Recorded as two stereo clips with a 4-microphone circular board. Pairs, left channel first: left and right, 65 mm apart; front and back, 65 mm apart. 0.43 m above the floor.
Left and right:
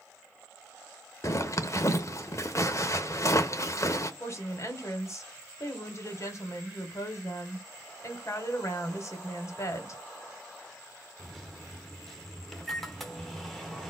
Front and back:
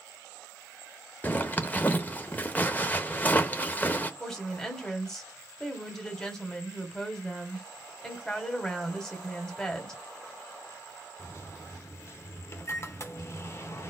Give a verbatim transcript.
Forcing an entrance, they wounded a gentleman who opposed them, and crowded around the sick man's bed.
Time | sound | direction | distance
1.2 | a zipper | 60° left | 0.8 m
4.2 | a woman speaking | 75° left | 1.7 m
11.2 | a microwave | straight ahead | 0.9 m